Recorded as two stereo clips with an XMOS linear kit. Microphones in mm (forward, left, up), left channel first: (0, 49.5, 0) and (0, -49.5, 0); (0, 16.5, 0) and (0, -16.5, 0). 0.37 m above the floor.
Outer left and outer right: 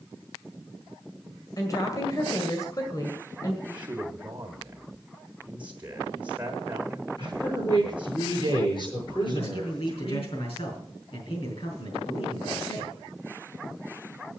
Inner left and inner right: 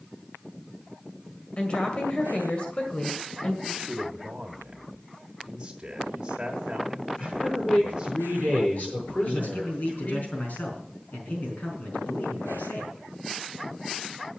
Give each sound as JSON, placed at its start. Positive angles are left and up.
{"t": 1.6, "sound": "a woman speaking", "side_deg": 35, "distance_m": 2.0}
{"t": 3.6, "sound": "a man speaking", "side_deg": -15, "distance_m": 1.3}
{"t": 7.2, "sound": "a man speaking", "side_deg": 55, "distance_m": 7.5}
{"t": 9.2, "sound": "a man speaking", "side_deg": 70, "distance_m": 4.5}